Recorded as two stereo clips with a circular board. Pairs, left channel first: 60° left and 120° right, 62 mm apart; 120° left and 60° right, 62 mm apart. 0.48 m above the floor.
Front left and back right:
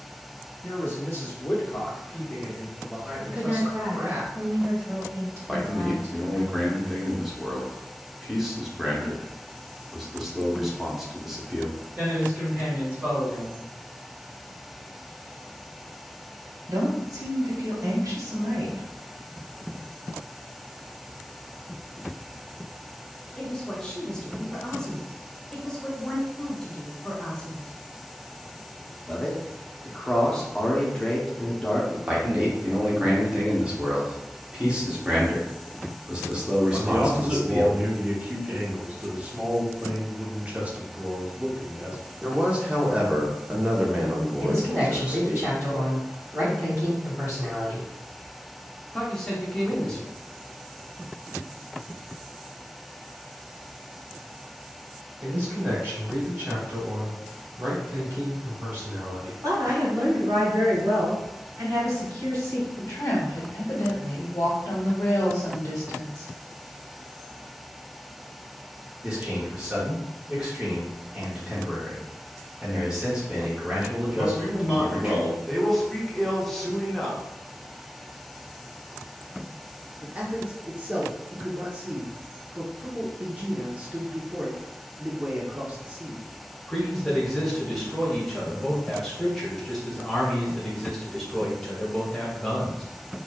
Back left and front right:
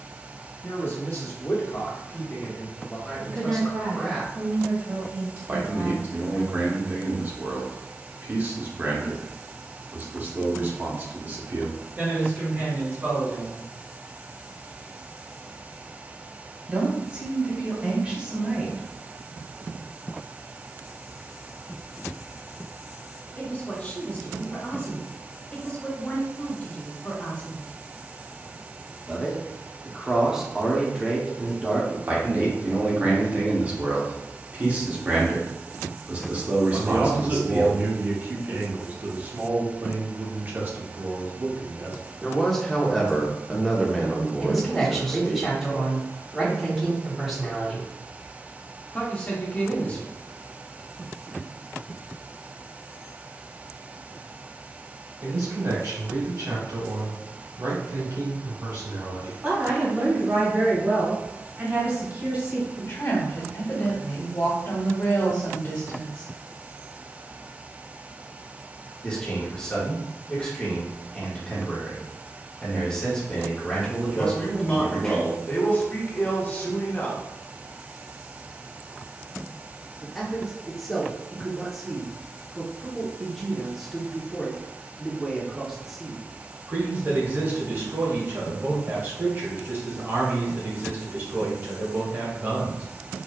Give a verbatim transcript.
Here was Missus Woodcock peeping at him from behind a tussock of grass. Fighting is the only grand thing in this world. Peace is grander, was the slow response to this appeal. None of his companions followed him. No one seemed to feel anxious away. It was what she was doing for Ozzy. It was what one had to do for Ozzy. Love it? The cross already draped in the dark. Fighting ain't the only grand thing in this world. Peace is grander, was the slow response to this appeal. On the opposite wall, near the acute angle, stood a small, plain wooden chest of drawers looking at it. There was, however, another man on board. His connections read the chapter on right thinking and personality. Thought you said you came in this week. In his connection, read the chapter on right thinking and personality. But I have learned to ride very well and had a secure seat for Tramp and evidently walked on the rail some distance. This change was sudden, extreme, and temporary, and there has since been a gradual adjustment. We will not grow. They will speak ill soon enough. From Athens itself he could not see, for purple Aegina stood before it, midway across the sea. Creeds that exist to destroy each other both have scriptures, just as armies that exist to destroy each other both have guns.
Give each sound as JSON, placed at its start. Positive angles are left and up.
{"t": 0.6, "sound": "a man speaking", "azimuth_deg": 95, "distance_m": 1.6}
{"t": 3.3, "sound": "a woman speaking", "azimuth_deg": -85, "distance_m": 1.8}
{"t": 5.5, "sound": "a man speaking", "azimuth_deg": -40, "distance_m": 0.9}
{"t": 12.0, "sound": "a man speaking", "azimuth_deg": -80, "distance_m": 1.5}
{"t": 16.7, "sound": "a woman speaking", "azimuth_deg": -130, "distance_m": 1.4}
{"t": 23.4, "sound": "a woman speaking", "azimuth_deg": 120, "distance_m": 0.9}
{"t": 29.1, "sound": "a man speaking", "azimuth_deg": 0, "distance_m": 0.8}
{"t": 32.1, "sound": "a man speaking", "azimuth_deg": -65, "distance_m": 0.9}
{"t": 36.7, "sound": "a man speaking", "azimuth_deg": -80, "distance_m": 0.7}
{"t": 42.2, "sound": "a man speaking", "azimuth_deg": -165, "distance_m": 0.8}
{"t": 44.4, "sound": "a man speaking", "azimuth_deg": -145, "distance_m": 1.2}
{"t": 48.9, "sound": "a man speaking", "azimuth_deg": 125, "distance_m": 0.9}
{"t": 55.2, "sound": "a man speaking", "azimuth_deg": -70, "distance_m": 1.5}
{"t": 59.4, "sound": "a woman speaking", "azimuth_deg": -110, "distance_m": 1.6}
{"t": 62.8, "sound": "a woman speaking", "azimuth_deg": 90, "distance_m": 1.1}
{"t": 69.0, "sound": "a man speaking", "azimuth_deg": 180, "distance_m": 1.1}
{"t": 74.1, "sound": "a man speaking", "azimuth_deg": 180, "distance_m": 1.5}
{"t": 75.5, "sound": "a man speaking", "azimuth_deg": 145, "distance_m": 0.9}
{"t": 80.0, "sound": "a man speaking", "azimuth_deg": -150, "distance_m": 0.7}
{"t": 86.7, "sound": "a man speaking", "azimuth_deg": -25, "distance_m": 1.3}